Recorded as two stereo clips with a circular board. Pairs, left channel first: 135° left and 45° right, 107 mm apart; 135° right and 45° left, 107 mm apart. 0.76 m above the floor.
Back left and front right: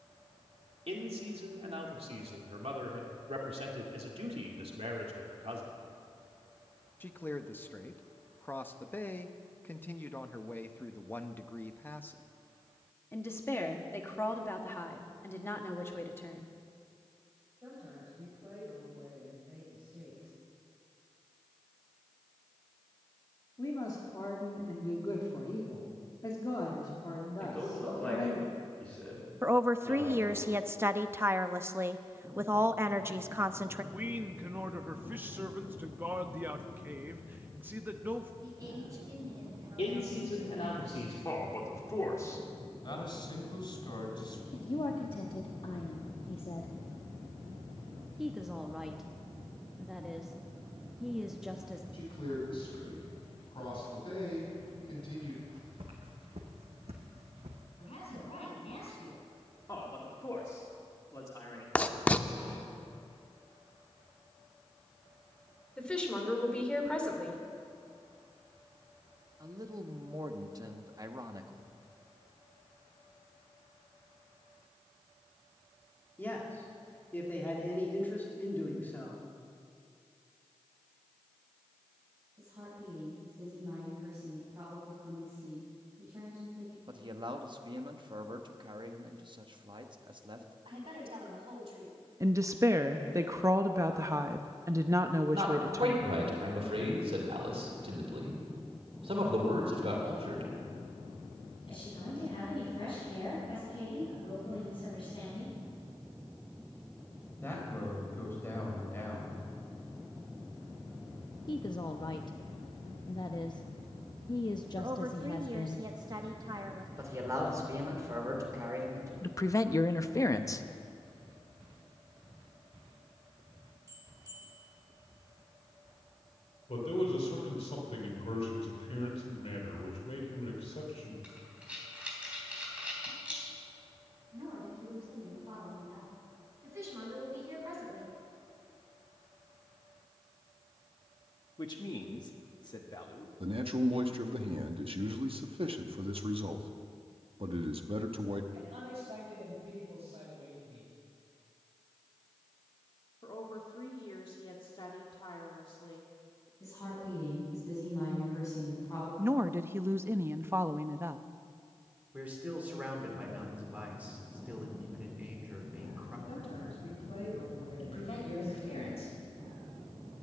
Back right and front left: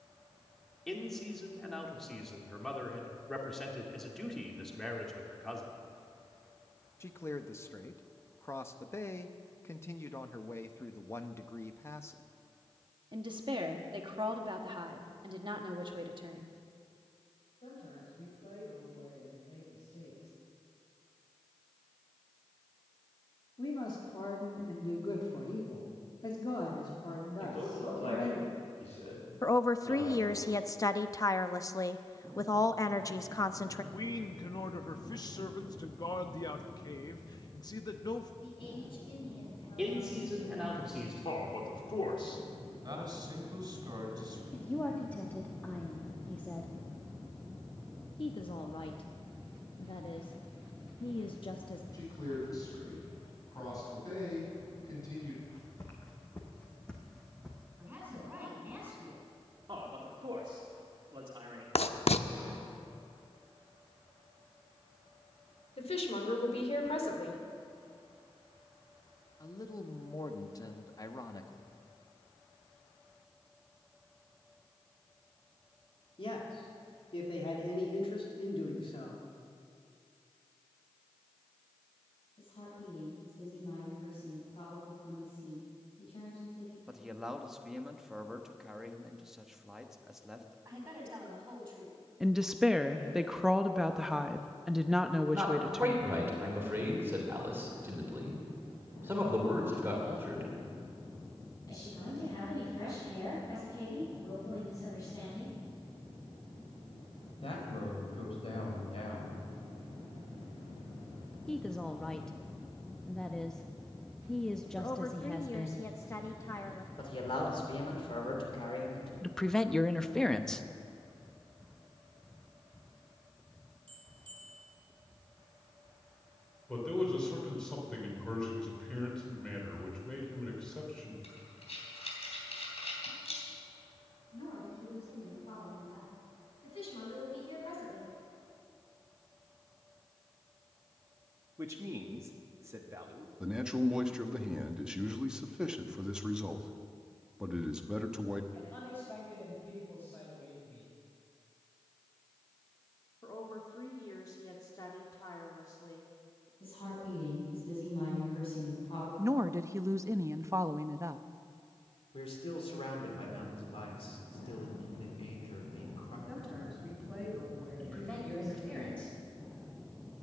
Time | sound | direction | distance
0.9 | a man speaking | 50° right | 2 m
7.0 | a man speaking | 170° right | 0.7 m
13.1 | a woman speaking | 70° left | 1.3 m
17.6 | a woman speaking | 115° right | 5 m
23.6 | a man speaking | 175° right | 1.7 m
27.4 | a man speaking | 145° right | 7.5 m
29.4 | a woman speaking | 100° right | 0.6 m
33.9 | a man speaking | 110° right | 0.7 m
38.4 | a woman speaking | 100° right | 4.5 m
39.8 | a man speaking | 130° left | 1.9 m
41.2 | a man speaking | 165° right | 2.5 m
42.8 | a man speaking | 95° left | 3 m
44.5 | a woman speaking | 155° left | 1.1 m
48.2 | a woman speaking | 130° right | 0.8 m
51.9 | a man speaking | 170° left | 5.5 m
55.4 | footsteps | 80° right | 3 m
57.8 | a woman speaking | 120° left | 5 m
59.7 | a man speaking | 85° left | 1.8 m
61.8 | writing | 150° right | 0.6 m
65.8 | a woman speaking | 145° right | 2 m
69.4 | a man speaking | 90° right | 1.0 m
76.2 | a man speaking | 155° right | 2 m
82.4 | a woman speaking | 110° right | 4.5 m
86.9 | a man speaking | 40° right | 1.0 m
90.7 | a woman speaking | 20° right | 4 m
92.2 | a woman speaking | 40° right | 0.5 m
95.3 | a man speaking | 25° right | 3 m
101.7 | a woman speaking | 170° left | 6 m
107.4 | a man speaking | 155° right | 4.5 m
111.5 | a woman speaking | 145° left | 0.7 m
114.8 | a woman speaking | 80° right | 0.7 m
117.0 | a man speaking | 105° right | 3 m
119.2 | a man speaking | 145° left | 0.6 m
123.9 | a bell | 5° left | 2 m
126.7 | a man speaking | 140° left | 3.5 m
131.2 | breathing | 125° right | 3.5 m
134.3 | a woman speaking | 110° right | 5 m
136.6 | a woman speaking | 110° right | 5.5 m
141.6 | a man speaking | 100° left | 1.1 m
143.4 | a man speaking | 35° right | 0.9 m
148.5 | a man speaking | 70° right | 4 m
153.2 | a woman speaking | 175° left | 1.4 m
156.6 | a woman speaking | 165° right | 6.5 m
159.2 | a woman speaking | 5° left | 0.5 m
162.1 | a man speaking | 120° right | 3 m
166.3 | a woman speaking | 135° left | 5 m
167.8 | a man speaking | 145° left | 4.5 m